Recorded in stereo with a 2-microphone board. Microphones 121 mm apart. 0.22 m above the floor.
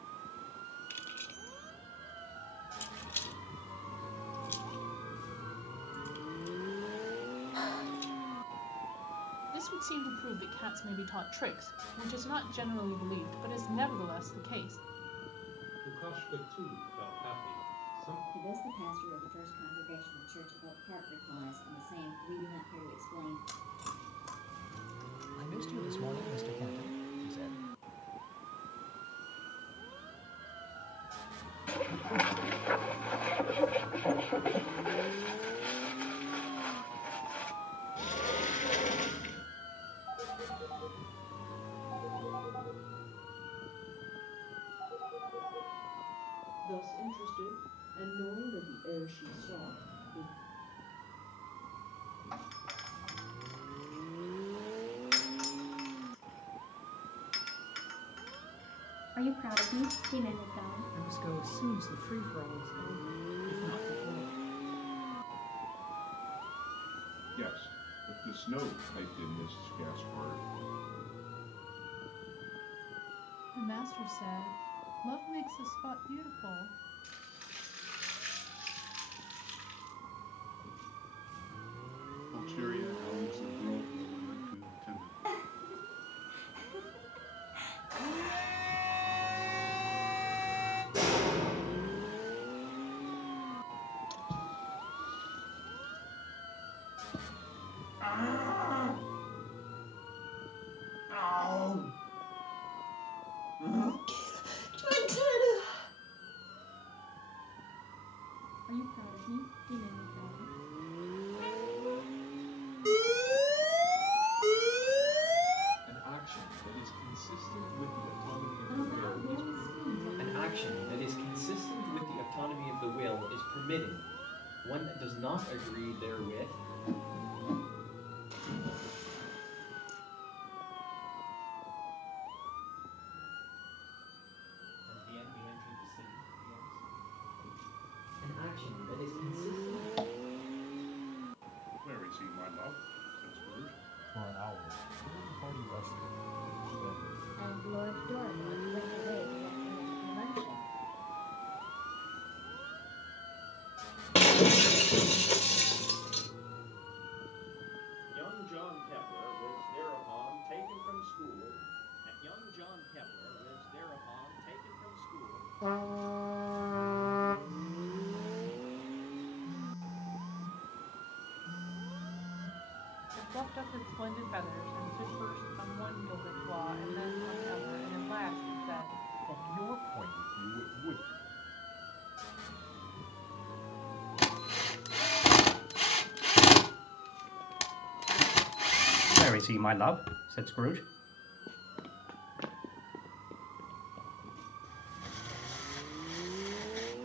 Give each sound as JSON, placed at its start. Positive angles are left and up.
{"t": 0.9, "sound": "keys jangling", "side_deg": 15, "distance_m": 0.8}
{"t": 7.5, "sound": "breathing", "side_deg": 35, "distance_m": 2.0}
{"t": 9.5, "sound": "a woman speaking", "side_deg": -25, "distance_m": 1.0}
{"t": 15.8, "sound": "a man speaking", "side_deg": -30, "distance_m": 8.0}
{"t": 18.3, "sound": "a woman speaking", "side_deg": -55, "distance_m": 6.0}
{"t": 23.5, "sound": "chewing", "side_deg": 0, "distance_m": 8.0}
{"t": 25.4, "sound": "a man speaking", "side_deg": -5, "distance_m": 1.1}
{"t": 31.7, "sound": "dishes clattering", "side_deg": 10, "distance_m": 0.9}
{"t": 38.0, "sound": "a sliding door", "side_deg": 80, "distance_m": 0.6}
{"t": 40.1, "sound": "a phone ringing", "side_deg": -25, "distance_m": 7.0}
{"t": 46.6, "sound": "a woman speaking", "side_deg": -10, "distance_m": 7.5}
{"t": 49.2, "sound": "an explosion", "side_deg": 70, "distance_m": 5.0}
{"t": 52.3, "sound": "a doorbell", "side_deg": 0, "distance_m": 2.5}
{"t": 59.2, "sound": "a woman speaking", "side_deg": -15, "distance_m": 4.5}
{"t": 60.9, "sound": "a woman speaking", "side_deg": 20, "distance_m": 2.5}
{"t": 67.4, "sound": "a man speaking", "side_deg": 50, "distance_m": 3.5}
{"t": 73.5, "sound": "a woman speaking", "side_deg": 20, "distance_m": 1.2}
{"t": 77.0, "sound": "crumpling", "side_deg": -15, "distance_m": 9.5}
{"t": 82.3, "sound": "a man speaking", "side_deg": -5, "distance_m": 3.5}
{"t": 85.2, "sound": "a giggle", "side_deg": -20, "distance_m": 2.5}
{"t": 87.9, "sound": "a blender", "side_deg": -20, "distance_m": 3.5}
{"t": 90.9, "sound": "a door slam", "side_deg": -30, "distance_m": 10.0}
{"t": 94.1, "sound": "a splash", "side_deg": 40, "distance_m": 4.0}
{"t": 98.0, "sound": "a shout", "side_deg": 20, "distance_m": 6.0}
{"t": 104.1, "sound": "a sneeze", "side_deg": 45, "distance_m": 4.5}
{"t": 108.7, "sound": "a woman speaking", "side_deg": -55, "distance_m": 4.0}
{"t": 111.4, "sound": "a cat meowing", "side_deg": 80, "distance_m": 4.0}
{"t": 112.8, "sound": "an alarm", "side_deg": -20, "distance_m": 1.5}
{"t": 115.9, "sound": "a man speaking", "side_deg": 45, "distance_m": 4.0}
{"t": 118.7, "sound": "a woman speaking", "side_deg": -50, "distance_m": 4.0}
{"t": 120.2, "sound": "a man speaking", "side_deg": -10, "distance_m": 7.0}
{"t": 126.8, "sound": "a whoosh", "side_deg": 10, "distance_m": 0.6}
{"t": 128.3, "sound": "a splash", "side_deg": -50, "distance_m": 6.5}
{"t": 134.9, "sound": "a man speaking", "side_deg": -35, "distance_m": 9.5}
{"t": 138.2, "sound": "a man speaking", "side_deg": -30, "distance_m": 8.0}
{"t": 140.0, "sound": "tapping", "side_deg": 0, "distance_m": 1.9}
{"t": 141.8, "sound": "a man speaking", "side_deg": -10, "distance_m": 4.0}
{"t": 144.1, "sound": "a man speaking", "side_deg": -20, "distance_m": 1.3}
{"t": 147.4, "sound": "a woman speaking", "side_deg": 20, "distance_m": 3.5}
{"t": 150.4, "sound": "a snare drum", "side_deg": 60, "distance_m": 6.5}
{"t": 154.2, "sound": "breaking glass", "side_deg": 60, "distance_m": 2.0}
{"t": 158.1, "sound": "a man speaking", "side_deg": -5, "distance_m": 7.0}
{"t": 162.2, "sound": "a man speaking", "side_deg": 60, "distance_m": 2.5}
{"t": 165.6, "sound": "a trumpet", "side_deg": 35, "distance_m": 4.0}
{"t": 167.4, "sound": "a phone buzzing", "side_deg": 25, "distance_m": 1.5}
{"t": 173.2, "sound": "a woman speaking", "side_deg": -15, "distance_m": 1.4}
{"t": 179.2, "sound": "a man speaking", "side_deg": -15, "distance_m": 1.4}
{"t": 184.2, "sound": "a drill", "side_deg": 55, "distance_m": 1.4}
{"t": 189.2, "sound": "a man speaking", "side_deg": 15, "distance_m": 1.5}
{"t": 191.5, "sound": "running footsteps", "side_deg": 20, "distance_m": 0.8}
{"t": 194.6, "sound": "crumpling", "side_deg": 15, "distance_m": 1.8}